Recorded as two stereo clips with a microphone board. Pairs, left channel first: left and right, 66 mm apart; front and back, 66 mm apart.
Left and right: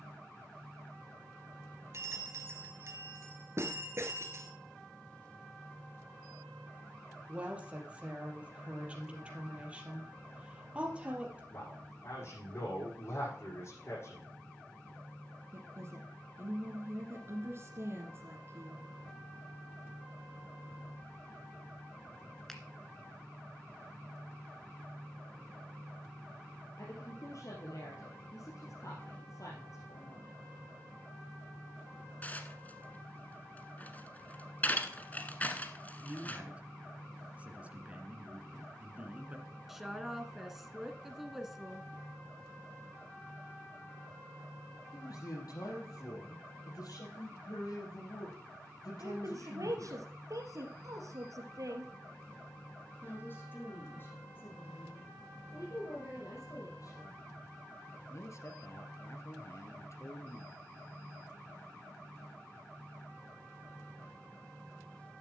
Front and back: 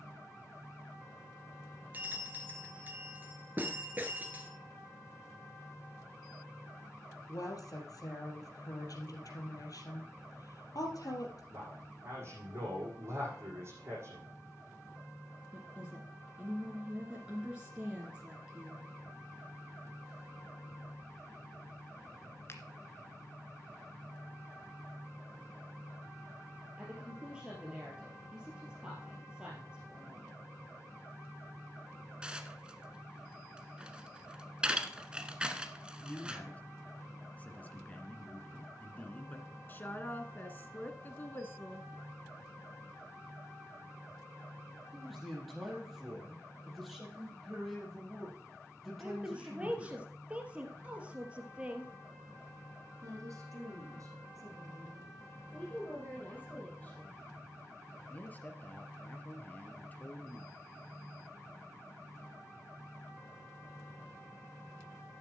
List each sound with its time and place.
1.9 s a bell: 120° right, 1.5 m
7.3 s a woman speaking: 20° right, 3.5 m
11.5 s a man speaking: 135° left, 6.5 m
15.5 s a woman speaking: 110° right, 2 m
22.5 s a finger snap: 10° left, 1.7 m
26.8 s a woman speaking: 110° left, 3 m
32.2 s dishes clattering: 120° left, 1.1 m
36.0 s a man speaking: 45° right, 1.9 m
39.7 s a woman speaking: 10° right, 1.2 m
44.9 s a man speaking: 90° left, 5 m
49.0 s a woman speaking: 110° right, 3 m
53.0 s a woman speaking: 145° left, 5.5 m
55.5 s a woman speaking: 65° left, 4 m
58.1 s a man speaking: 60° left, 2 m